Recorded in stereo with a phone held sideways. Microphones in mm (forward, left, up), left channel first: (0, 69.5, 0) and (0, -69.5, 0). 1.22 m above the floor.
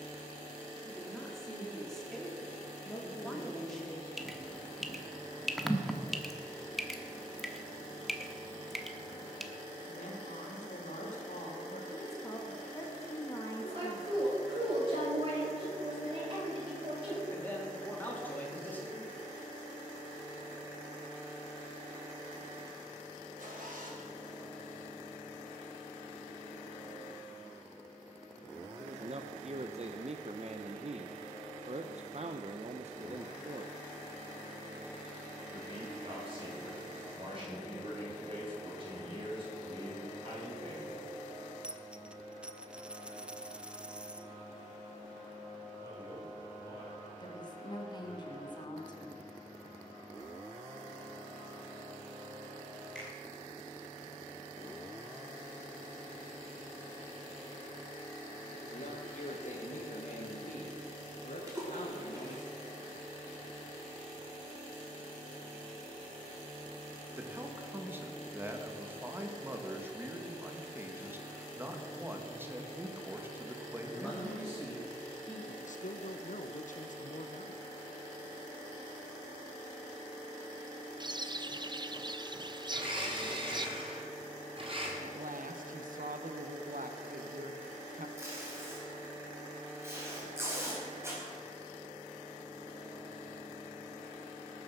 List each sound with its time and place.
0.8 s a woman speaking: centre (ahead or behind), 3 m
2.9 s a woman speaking: 25° left (ahead or behind), 1.7 m
4.2 s dripping: centre (ahead or behind), 1.0 m
9.8 s a woman speaking: 60° left (ahead or behind), 3 m
11.9 s a woman speaking: 20° left (ahead or behind), 1.3 m
13.6 s a woman speaking: 40° right (ahead or behind), 5.5 m
17.3 s a man speaking: 15° left (ahead or behind), 2.5 m
23.4 s a zipper: 80° right, 3 m
28.8 s a man speaking: 50° right (ahead or behind), 0.5 m
35.5 s a man speaking: 40° right (ahead or behind), 6 m
41.6 s a dropped coin: 5° right (ahead or behind), 0.5 m
45.8 s a man speaking: 20° left (ahead or behind), 5 m
47.2 s a woman speaking: 30° left (ahead or behind), 1.6 m
53.0 s a finger snap: 5° right (ahead or behind), 6 m
58.5 s a man speaking: 60° left (ahead or behind), 1.7 m
61.5 s a splash: 20° right (ahead or behind), 4 m
67.2 s a man speaking: 15° right (ahead or behind), 1.5 m
73.8 s a man speaking: 5° left (ahead or behind), 2.5 m
75.5 s a man speaking: 65° left (ahead or behind), 0.5 m
81.0 s a bird: 30° right (ahead or behind), 0.5 m
82.7 s a blender: 40° right (ahead or behind), 3.5 m
85.0 s a woman speaking: 75° right (ahead or behind), 0.8 m
88.2 s tape being pulled: 20° right (ahead or behind), 4.5 m